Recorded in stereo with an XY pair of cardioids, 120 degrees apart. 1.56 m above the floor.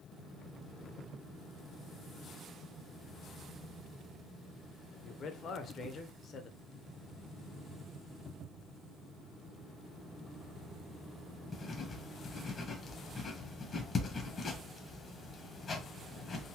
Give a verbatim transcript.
Red flower, stranger, said the...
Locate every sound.
5.0 s a man speaking: 50° left, 0.7 m
11.5 s writing: 40° left, 0.9 m